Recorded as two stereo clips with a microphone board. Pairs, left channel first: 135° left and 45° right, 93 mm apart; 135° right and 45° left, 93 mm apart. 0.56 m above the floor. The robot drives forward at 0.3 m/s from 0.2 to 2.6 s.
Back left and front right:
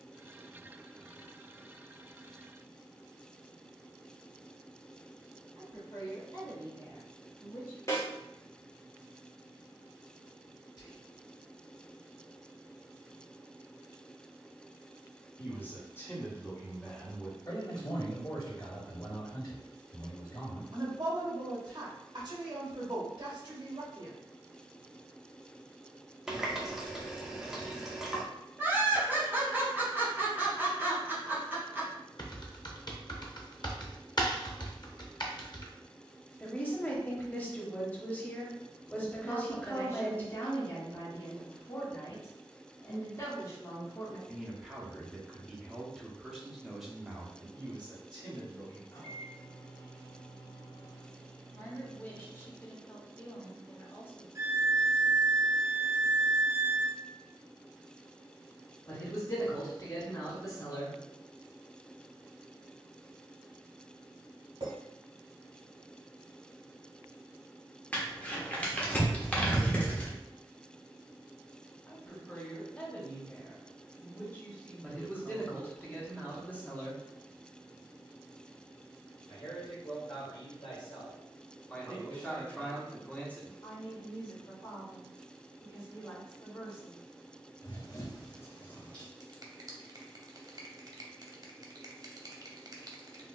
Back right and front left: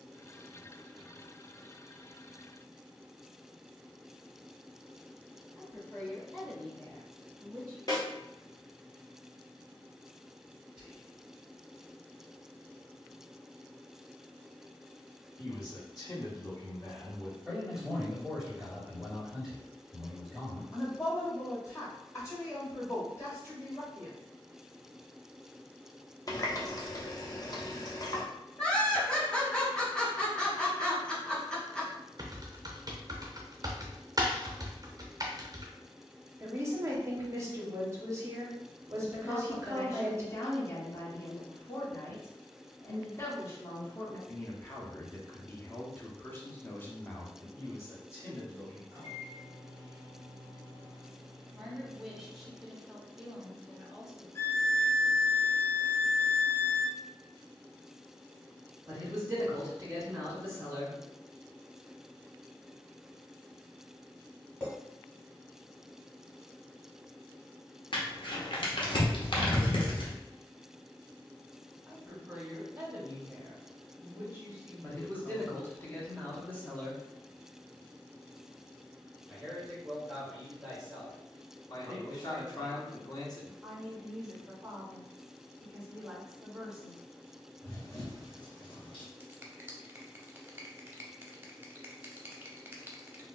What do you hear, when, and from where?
5.5 s a woman speaking: 165° left, 1.5 m
7.9 s a snare drum: 175° right, 1.1 m
10.8 s whispering: 125° left, 1.6 m
15.4 s a man speaking: 165° right, 1.1 m
17.4 s a man speaking: 130° left, 1.8 m
20.7 s a woman speaking: 75° right, 1.7 m
26.3 s a running tap: 130° right, 0.6 m
28.6 s laughter: 75° right, 1.0 m
32.2 s typing on a keyboard: 95° left, 0.6 m
36.4 s a woman speaking: 75° left, 0.8 m
39.2 s a woman speaking: straight behind, 1.0 m
44.3 s a man speaking: 125° right, 0.6 m
47.6 s a man speaking: 75° right, 1.8 m
48.9 s a microwave: 95° left, 1.4 m
51.5 s a woman speaking: 125° left, 0.8 m
54.4 s a violin: 80° right, 0.6 m
58.9 s a man speaking: 100° left, 1.7 m
64.6 s a clink: 70° right, 1.8 m
67.9 s crumpling: 150° right, 0.7 m
71.9 s a woman speaking: 80° left, 0.9 m
74.8 s a man speaking: straight behind, 0.8 m
79.3 s a man speaking: 130° left, 1.6 m
81.7 s a man speaking: 155° right, 0.9 m
83.6 s a woman speaking: 125° left, 1.6 m
87.6 s running footsteps: 170° left, 1.7 m; by 89.1 s 140° right, 1.4 m
89.2 s a finger snap: 15° right, 0.6 m